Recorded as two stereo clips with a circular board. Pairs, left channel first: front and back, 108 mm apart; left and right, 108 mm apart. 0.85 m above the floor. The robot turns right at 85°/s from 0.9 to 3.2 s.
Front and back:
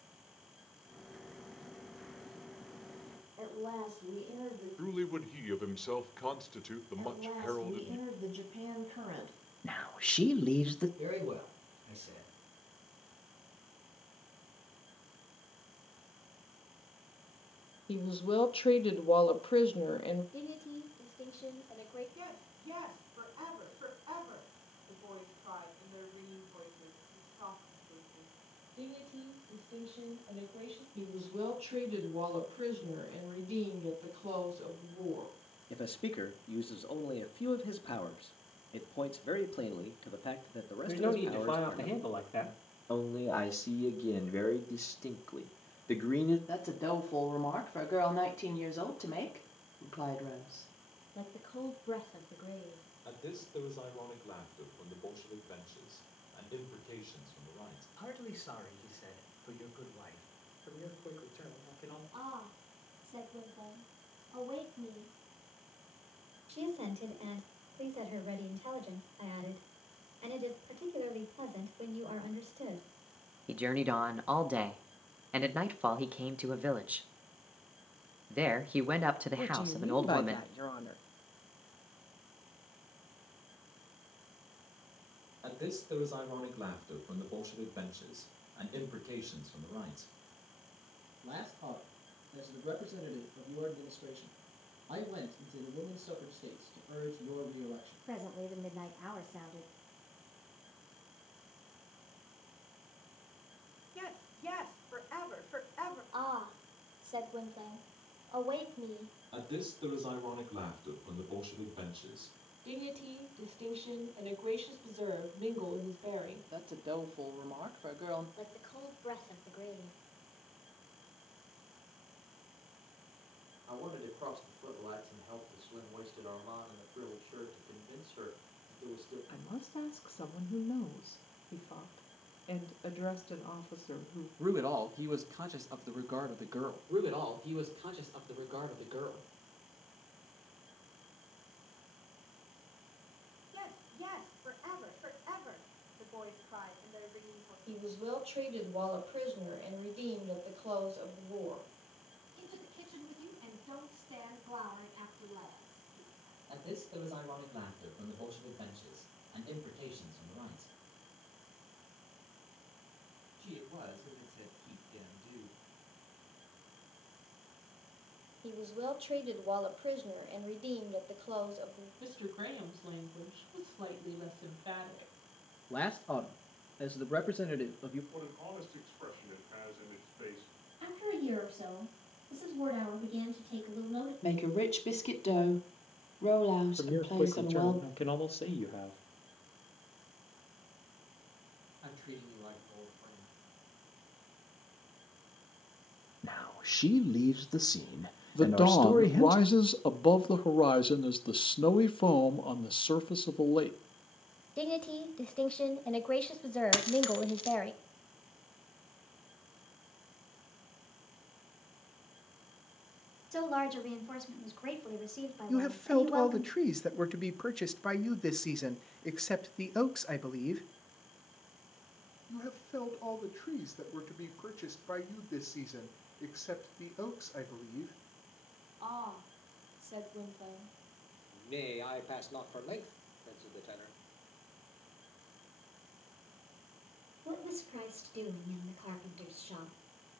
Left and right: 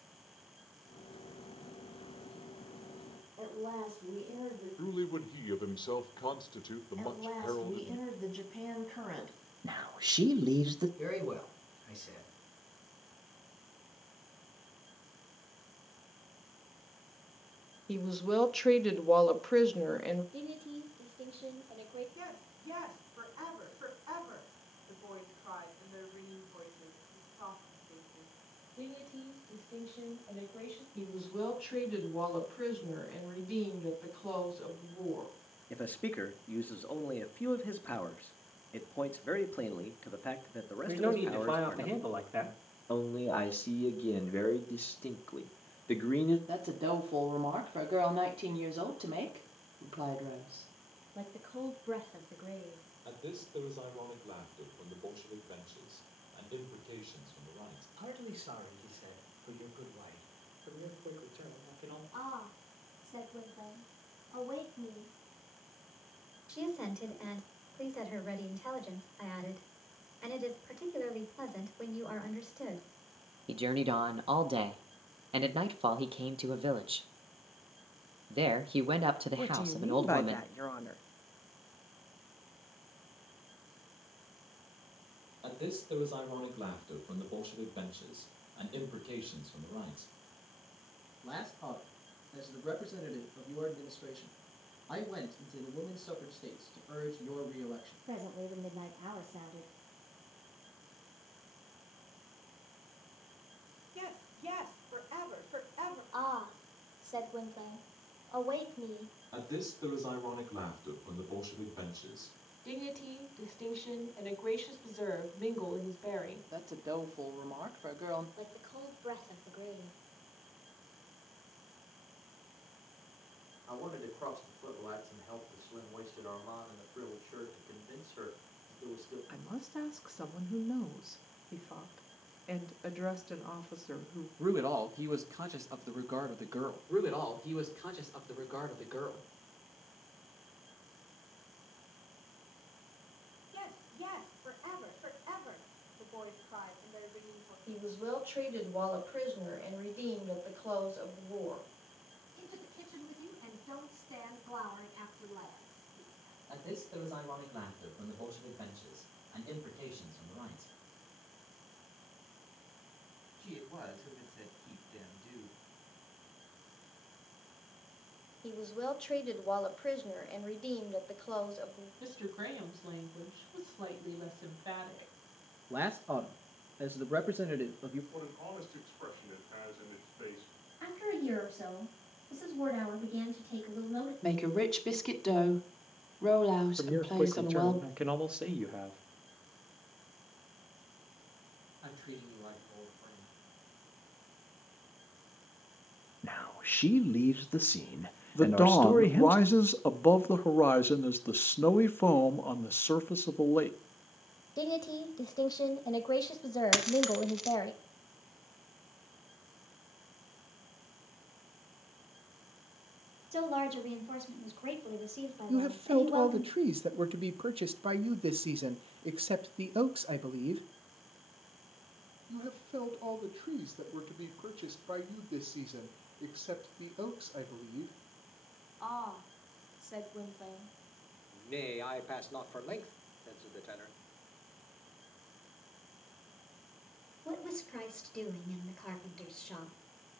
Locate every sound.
3.4 s a woman speaking: 125° right, 3.5 m
4.8 s a man speaking: 85° left, 0.8 m
7.0 s a woman speaking: straight behind, 5.5 m
9.6 s a man speaking: 75° right, 0.9 m
11.0 s a man speaking: straight behind, 4 m
17.9 s a woman speaking: 5° left, 0.9 m
20.3 s a woman speaking: 65° right, 2 m
22.1 s a woman speaking: 145° right, 6.5 m
28.8 s a woman speaking: 175° right, 3 m
30.9 s a woman speaking: 170° right, 6 m
35.7 s a man speaking: 15° left, 1.0 m
40.9 s a man speaking: 25° right, 1.7 m
42.9 s a man speaking: 35° left, 0.9 m
46.5 s a woman speaking: 65° right, 1.9 m
51.1 s a woman speaking: 20° right, 1.3 m
53.0 s a man speaking: 50° right, 3 m
58.0 s a man speaking: 70° right, 3.5 m
60.7 s a man speaking: 60° right, 3.5 m
62.1 s a woman speaking: 145° right, 6 m
66.5 s a woman speaking: 170° right, 3 m
73.5 s a man speaking: 105° right, 0.9 m
79.4 s a woman speaking: 30° left, 0.7 m
85.4 s a man speaking: 125° right, 4 m
91.2 s a man speaking: straight behind, 6.5 m
98.1 s a woman speaking: 105° right, 1.3 m
104.0 s a woman speaking: 80° right, 2.5 m
106.1 s a woman speaking: 140° right, 3 m
109.3 s a man speaking: 145° right, 6.5 m
112.7 s a woman speaking: 175° left, 2.5 m
116.5 s a woman speaking: 145° right, 1.4 m
118.4 s a woman speaking: 45° right, 2.5 m
123.7 s a man speaking: 155° right, 3.5 m
129.3 s a woman speaking: 5° right, 1.1 m
134.4 s a man speaking: 135° right, 1.1 m
136.9 s a man speaking: 165° right, 3 m
143.5 s a woman speaking: 130° right, 3.5 m
147.7 s a woman speaking: 160° right, 5 m
152.3 s a woman speaking: 135° right, 6 m
156.5 s a man speaking: 150° right, 6 m
163.4 s a woman speaking: 170° right, 5.5 m
168.4 s a woman speaking: 170° left, 1.5 m
172.0 s a woman speaking: 140° right, 4.5 m
175.7 s a man speaking: 55° right, 0.7 m
178.1 s a man speaking: 140° right, 5.5 m
180.8 s a woman speaking: 155° right, 4.5 m
184.2 s a woman speaking: 5° left, 1.5 m
186.8 s a man speaking: 10° right, 1.1 m
191.8 s a man speaking: 140° right, 4.5 m
196.2 s a man speaking: 30° left, 0.6 m
198.3 s a man speaking: 25° left, 0.7 m
204.6 s a woman speaking: 70° left, 1.1 m
206.7 s a dropped coin: 5° right, 1.1 m
213.3 s a woman speaking: 85° right, 3 m
215.5 s a man speaking: 85° right, 0.7 m
222.3 s a man speaking: 60° right, 1.6 m
228.8 s a woman speaking: 175° right, 1.9 m
231.3 s a man speaking: 15° left, 1.4 m
237.2 s a woman speaking: 175° left, 4 m